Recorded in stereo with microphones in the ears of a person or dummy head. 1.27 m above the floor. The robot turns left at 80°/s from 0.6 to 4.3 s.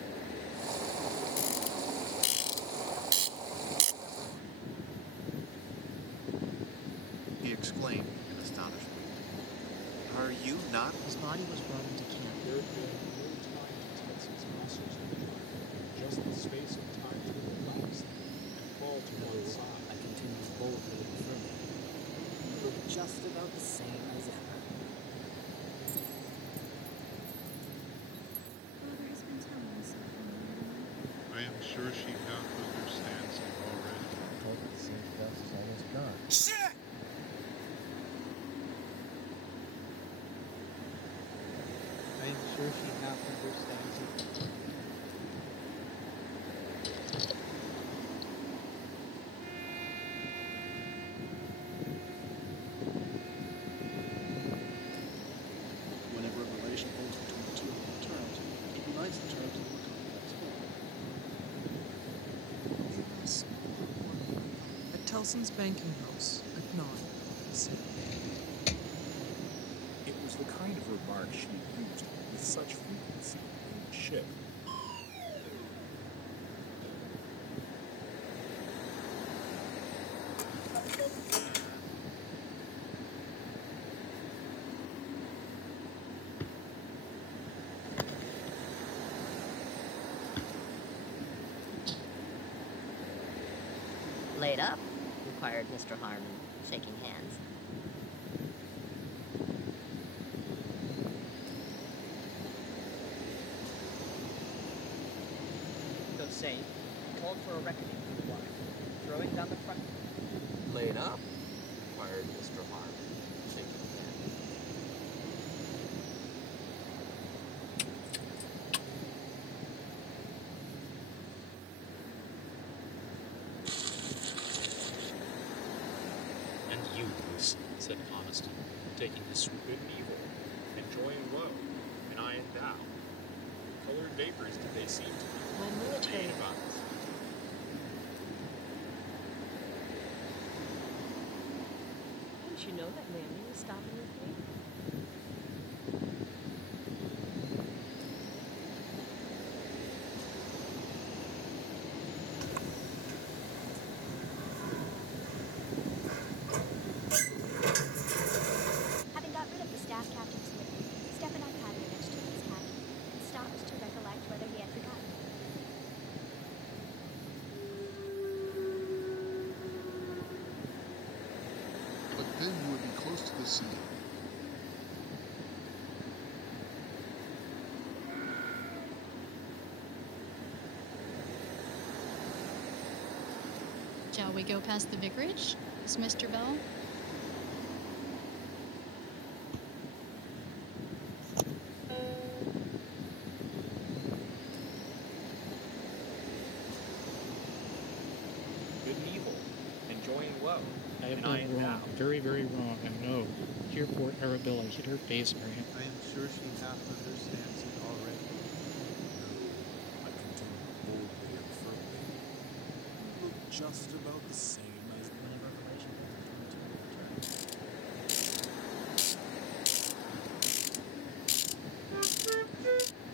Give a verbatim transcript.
He exclaimed in astonishment. Are you not? His body was brought into camp. There had been no time to tense his muscles anymore. Just the space of time to relax and fall to no, one side. I continued boldly and firmly. You look just about the same as ever. Father has been telling us something. I am sure she half understands you already. I told her the safe dust is almost gone. Shit! I am sure she half understands it. Whenever a relation holds between two terms, it unites the terms in a more complex form. It was at Tellson's banking house at nine, he said. It was the kind of remark she used with such frequency in the ship. Laid up? Inquired Mister Harmon, shaking hands. Same, called for a reckoning for the wine, throwing down the front. Laid up? Inquired Mister Harmon, shaking hands. And you, Bruce, said Honesty, taking his swoop in evil, enjoying woe, and I and thou. Colored vapors did they seem to be? My military advance. Didn't you know that Mandy was stopping with me? Having got rid of the staff captain's whip, Stepan Arkadyevich took his hat and stopped to recollect whether he had forgotten. But then you would be close to the sea. Shall we go past the vicarage? Is Mister Bell? Good and evil, enjoying woe. I have been wrong, very, very wrong, and no. Dear poor Arabella hit her face, Miriam. I am sure she half understands it already. No, I continued boldly and firmly. You look just about the same as whenever a relation holds between two terms.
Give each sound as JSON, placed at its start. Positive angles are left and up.
{"t": 1.4, "sound": "a rattle", "side_deg": 60}
{"t": 7.4, "sound": "a man speaking", "side_deg": -85}
{"t": 11.1, "sound": "a man speaking", "side_deg": -20}
{"t": 12.4, "sound": "a man speaking", "side_deg": 55}
{"t": 19.1, "sound": "a man speaking", "side_deg": -45}
{"t": 25.9, "sound": "keys jangling", "side_deg": -30}
{"t": 28.8, "sound": "a woman speaking", "side_deg": -60}
{"t": 31.3, "sound": "a man speaking", "side_deg": 0}
{"t": 34.2, "sound": "a man speaking", "side_deg": -55}
{"t": 36.3, "sound": "a shout", "side_deg": -60}
{"t": 42.2, "sound": "a man speaking", "side_deg": 15}
{"t": 44.2, "sound": "dripping", "side_deg": 30}
{"t": 49.4, "sound": "a trumpet", "side_deg": -40}
{"t": 56.1, "sound": "a man speaking", "side_deg": -35}
{"t": 62.9, "sound": "a woman speaking", "side_deg": -65}
{"t": 64.9, "sound": "a woman speaking", "side_deg": -80}
{"t": 68.0, "sound": "a drawer", "side_deg": 35}
{"t": 70.1, "sound": "a man speaking", "side_deg": -55}
{"t": 74.7, "sound": "crushing", "side_deg": -40}
{"t": 80.4, "sound": "a chime", "side_deg": 50}
{"t": 86.4, "sound": "a thud", "side_deg": 10}
{"t": 91.9, "sound": "crushing", "side_deg": -30}
{"t": 94.3, "sound": "a woman speaking", "side_deg": 15}
{"t": 106.2, "sound": "a man speaking", "side_deg": 15}
{"t": 110.7, "sound": "a woman speaking", "side_deg": -20}
{"t": 117.6, "sound": "a splash", "side_deg": 30}
{"t": 123.7, "sound": "crumpling", "side_deg": -25}
{"t": 126.7, "sound": "a man speaking", "side_deg": 40}
{"t": 129.7, "sound": "a man speaking", "side_deg": -75}
{"t": 135.6, "sound": "a woman speaking", "side_deg": -5}
{"t": 142.4, "sound": "a woman speaking", "side_deg": -5}
{"t": 152.4, "sound": "a sliding door", "side_deg": -65}
{"t": 159.1, "sound": "a woman speaking", "side_deg": 0}
{"t": 167.5, "sound": "a clunk", "side_deg": 20}
{"t": 172.2, "sound": "a man speaking", "side_deg": -25}
{"t": 177.9, "sound": "a scream", "side_deg": -40}
{"t": 184.1, "sound": "a woman speaking", "side_deg": -55}
{"t": 189.5, "sound": "a thud", "side_deg": -80}
{"t": 191.9, "sound": "a piano", "side_deg": -20}
{"t": 198.8, "sound": "a man speaking", "side_deg": -55}
{"t": 201.0, "sound": "a man speaking", "side_deg": 40}
{"t": 205.7, "sound": "a man speaking", "side_deg": -15}
{"t": 209.1, "sound": "a man speaking", "side_deg": -75}
{"t": 215.2, "sound": "a man speaking", "side_deg": -90}
{"t": 217.2, "sound": "a rattle", "side_deg": 50}
{"t": 221.9, "sound": "a flute", "side_deg": -65}